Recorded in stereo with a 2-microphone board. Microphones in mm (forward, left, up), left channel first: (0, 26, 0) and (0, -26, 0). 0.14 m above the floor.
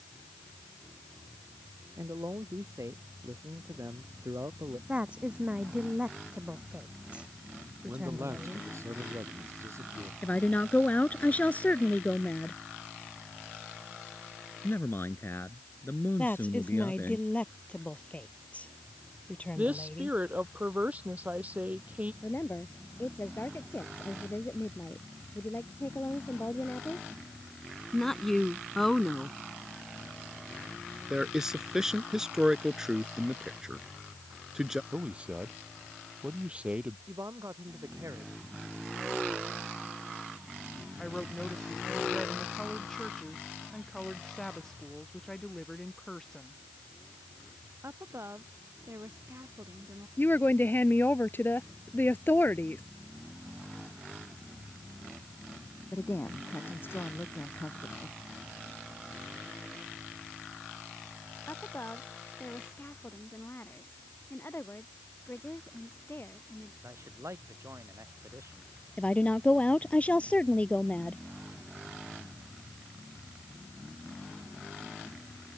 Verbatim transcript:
And alone be safe, listening to them throughout the list. That is my delectable fate, When the returned the last of lady. the seven legends disappear. If I do not go out, I shall certainly go mad. Never mind, Tad. The moon That soon will is be my up and... delectable fate, returned This the lady. spirit of perverseness, I say, came... Remember, it's as dark at six as it is at midnight. Would you like to take along some Baldwin apples? Not you. Oh, no. There is sufficient historical truth in the picture to ju- So he said, what do you say to... Yvonne got into the carriage. I wrote notices to be read in the colored churches and colored Sabbath schools, which I delivered in person. Up above, there were scaffoldings and... You are going to hand me over to the, the authorities. But again, Captain Storm looked uncomfortable. Up above, there were scaffoldings and ladders. In other words, bridges and stairs in the... I should like to join an expedition. If I do not go out, I shall certainly go mad.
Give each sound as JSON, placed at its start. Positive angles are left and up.
{"t": 2.0, "sound": "a man speaking", "side_deg": -85}
{"t": 4.9, "sound": "a woman speaking", "side_deg": -25}
{"t": 7.8, "sound": "a man speaking", "side_deg": -65}
{"t": 10.2, "sound": "a woman speaking", "side_deg": 30}
{"t": 14.6, "sound": "a man speaking", "side_deg": 55}
{"t": 16.2, "sound": "a woman speaking", "side_deg": 30}
{"t": 19.6, "sound": "a woman speaking", "side_deg": -30}
{"t": 22.2, "sound": "a woman speaking", "side_deg": 50}
{"t": 27.9, "sound": "a woman speaking", "side_deg": 5}
{"t": 31.1, "sound": "a man speaking", "side_deg": -10}
{"t": 34.9, "sound": "a man speaking", "side_deg": -25}
{"t": 37.1, "sound": "a man speaking", "side_deg": -80}
{"t": 41.0, "sound": "a woman speaking", "side_deg": 10}
{"t": 47.8, "sound": "a woman speaking", "side_deg": -65}
{"t": 50.2, "sound": "a woman speaking", "side_deg": 40}
{"t": 55.9, "sound": "a woman speaking", "side_deg": 45}
{"t": 61.5, "sound": "a woman speaking", "side_deg": 45}
{"t": 66.8, "sound": "a man speaking", "side_deg": -65}
{"t": 69.0, "sound": "a woman speaking", "side_deg": 25}